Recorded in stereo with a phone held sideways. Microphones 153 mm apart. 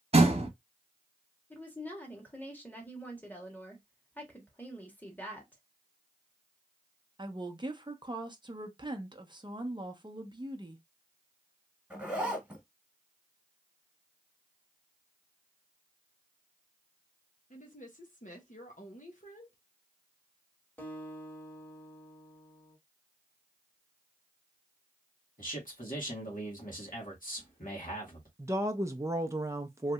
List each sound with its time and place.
0.1 s a door slam: 40° right (ahead or behind), 0.8 m
1.5 s a woman speaking: 10° left (ahead or behind), 1.4 m
7.2 s a woman speaking: 30° right (ahead or behind), 0.7 m
11.9 s a zipper: 10° right (ahead or behind), 1.3 m
17.5 s a woman speaking: 55° left (ahead or behind), 0.9 m
20.8 s a guitar: 10° left (ahead or behind), 1.6 m
25.4 s a man speaking: 65° left (ahead or behind), 1.7 m
28.4 s a woman speaking: 20° right (ahead or behind), 0.5 m